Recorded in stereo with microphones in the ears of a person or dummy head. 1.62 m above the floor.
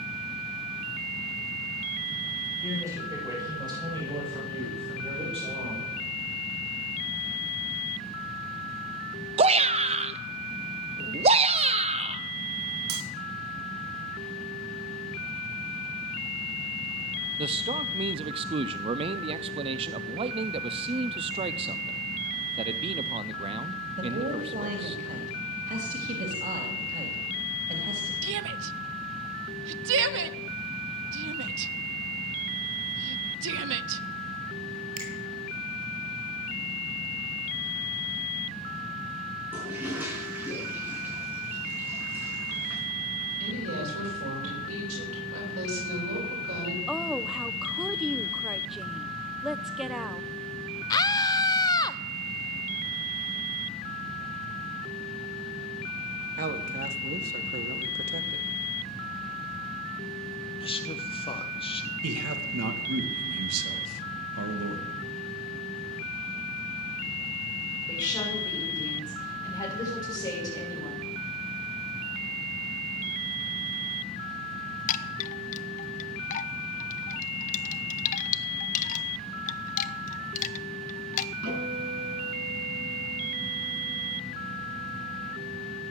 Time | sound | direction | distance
2.6 | a man speaking | 20° right (ahead or behind) | 7 m
9.4 | a shout | 30° right (ahead or behind) | 0.7 m
12.9 | breaking glass | 80° right | 5 m
17.4 | a man speaking | 25° right (ahead or behind) | 0.6 m
24.0 | a man speaking | 40° right (ahead or behind) | 3 m
28.2 | a shout | 65° right (ahead or behind) | 0.7 m
35.0 | a finger snap | 50° right (ahead or behind) | 5 m
39.5 | a toilet flushing | 10° right (ahead or behind) | 5 m
43.4 | a woman speaking | 75° right (ahead or behind) | 7.5 m
46.9 | a woman speaking | centre (ahead or behind) | 0.8 m
50.9 | a scream | 25° left (ahead or behind) | 0.6 m
56.4 | a man speaking | 55° right (ahead or behind) | 1.4 m
60.6 | a man speaking | 25° left (ahead or behind) | 1.5 m
62.0 | a man speaking | 85° right | 2.5 m
67.9 | a woman speaking | 20° left (ahead or behind) | 6 m
74.9 | a chime | 45° left (ahead or behind) | 0.9 m
81.4 | a guitar | 60° right (ahead or behind) | 8.5 m